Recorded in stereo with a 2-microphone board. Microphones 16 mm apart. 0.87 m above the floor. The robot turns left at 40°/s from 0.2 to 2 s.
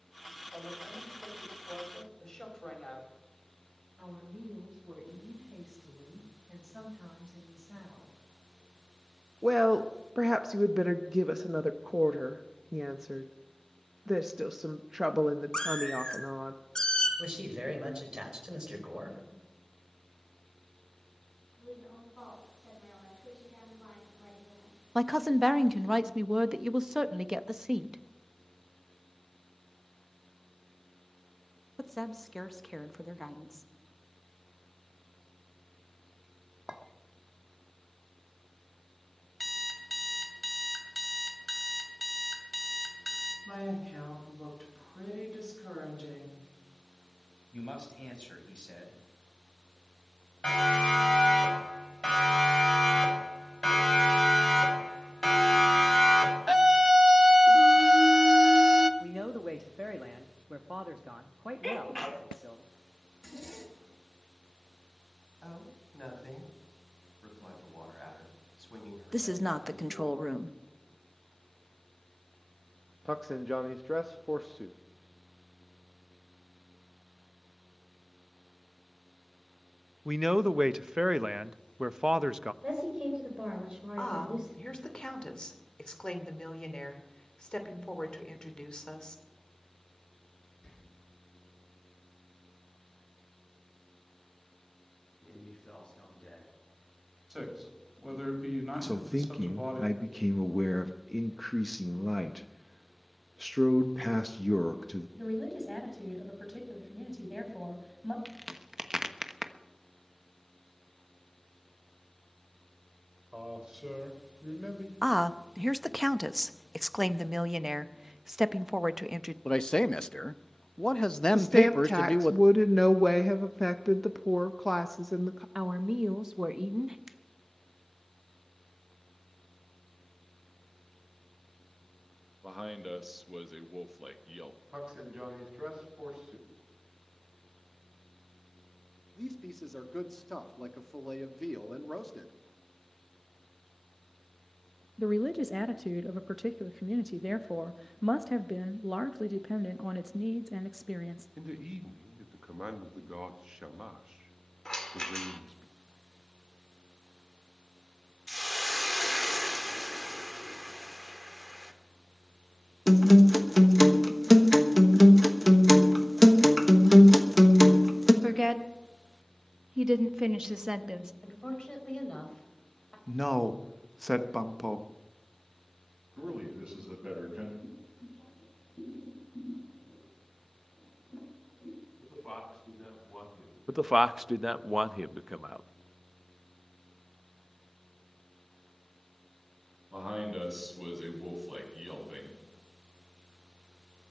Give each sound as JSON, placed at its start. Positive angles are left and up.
{"t": 0.5, "sound": "a woman speaking", "azimuth_deg": -165, "distance_m": 4.5}
{"t": 4.0, "sound": "a woman speaking", "side_deg": -65, "distance_m": 5.5}
{"t": 9.4, "sound": "a woman speaking", "side_deg": -25, "distance_m": 0.7}
{"t": 15.5, "sound": "a cat meowing", "side_deg": 75, "distance_m": 2.0}
{"t": 17.2, "sound": "a man speaking", "side_deg": -80, "distance_m": 5.0}
{"t": 21.6, "sound": "a woman speaking", "side_deg": 75, "distance_m": 9.5}
{"t": 24.9, "sound": "a woman speaking", "side_deg": -35, "distance_m": 0.8}
{"t": 31.8, "sound": "a woman speaking", "side_deg": 15, "distance_m": 1.2}
{"t": 36.7, "sound": "a clink", "side_deg": -65, "distance_m": 1.5}
{"t": 39.4, "sound": "an alarm clock", "side_deg": 0, "distance_m": 2.5}
{"t": 43.5, "sound": "a woman speaking", "side_deg": 80, "distance_m": 9.0}
{"t": 47.5, "sound": "a man speaking", "side_deg": 75, "distance_m": 4.0}
{"t": 50.4, "sound": "a siren", "side_deg": 80, "distance_m": 8.0}
{"t": 56.5, "sound": "a scream", "side_deg": -45, "distance_m": 1.0}
{"t": 59.0, "sound": "a man speaking", "side_deg": -70, "distance_m": 1.0}
{"t": 61.6, "sound": "a sneeze", "side_deg": 15, "distance_m": 2.5}
{"t": 63.1, "sound": "a zipper", "side_deg": 45, "distance_m": 2.0}
{"t": 65.4, "sound": "a man speaking", "side_deg": 60, "distance_m": 4.5}
{"t": 69.1, "sound": "a woman speaking", "side_deg": 10, "distance_m": 0.9}
{"t": 73.0, "sound": "a man speaking", "side_deg": -10, "distance_m": 0.7}
{"t": 80.0, "sound": "a man speaking", "side_deg": -40, "distance_m": 0.5}
{"t": 82.6, "sound": "a woman speaking", "side_deg": -80, "distance_m": 3.0}
{"t": 84.0, "sound": "a woman speaking", "side_deg": 75, "distance_m": 2.5}
{"t": 90.6, "sound": "a door slam", "side_deg": 80, "distance_m": 9.5}
{"t": 95.2, "sound": "a man speaking", "side_deg": 85, "distance_m": 9.5}
{"t": 97.3, "sound": "a man speaking", "side_deg": -20, "distance_m": 4.5}
{"t": 98.8, "sound": "a man speaking", "side_deg": 5, "distance_m": 0.9}
{"t": 105.2, "sound": "a woman speaking", "side_deg": 20, "distance_m": 5.0}
{"t": 108.2, "sound": "a crack", "side_deg": -35, "distance_m": 1.1}
{"t": 113.3, "sound": "a man speaking", "side_deg": -65, "distance_m": 3.5}
{"t": 115.0, "sound": "a woman speaking", "side_deg": -30, "distance_m": 0.7}
{"t": 119.5, "sound": "a man speaking", "side_deg": 60, "distance_m": 0.5}
{"t": 121.3, "sound": "a woman speaking", "side_deg": 10, "distance_m": 0.7}
{"t": 125.5, "sound": "a woman speaking", "side_deg": -45, "distance_m": 0.9}
{"t": 127.1, "sound": "a finger snap", "side_deg": -25, "distance_m": 1.0}
{"t": 132.4, "sound": "a man speaking", "side_deg": -10, "distance_m": 1.3}
{"t": 134.7, "sound": "a man speaking", "side_deg": -80, "distance_m": 7.0}
{"t": 139.1, "sound": "a man speaking", "side_deg": 20, "distance_m": 1.3}
{"t": 145.0, "sound": "a woman speaking", "side_deg": 5, "distance_m": 0.7}
{"t": 151.4, "sound": "a man speaking", "side_deg": -50, "distance_m": 1.3}
{"t": 154.7, "sound": "a rattle", "side_deg": 60, "distance_m": 1.6}
{"t": 158.3, "sound": "a hiss", "side_deg": 30, "distance_m": 1.7}
{"t": 162.9, "sound": "a guitar", "side_deg": 40, "distance_m": 1.2}
{"t": 168.2, "sound": "a woman speaking", "side_deg": -50, "distance_m": 1.2}
{"t": 171.2, "sound": "a woman speaking", "side_deg": 80, "distance_m": 4.0}
{"t": 173.1, "sound": "a man speaking", "side_deg": 0, "distance_m": 1.0}
{"t": 176.2, "sound": "a man speaking", "side_deg": -80, "distance_m": 7.5}
{"t": 177.6, "sound": "boiling", "side_deg": 65, "distance_m": 5.5}
{"t": 182.0, "sound": "a man speaking", "side_deg": 55, "distance_m": 6.5}
{"t": 183.7, "sound": "a man speaking", "side_deg": -15, "distance_m": 0.6}
{"t": 189.9, "sound": "a man speaking", "side_deg": -55, "distance_m": 5.5}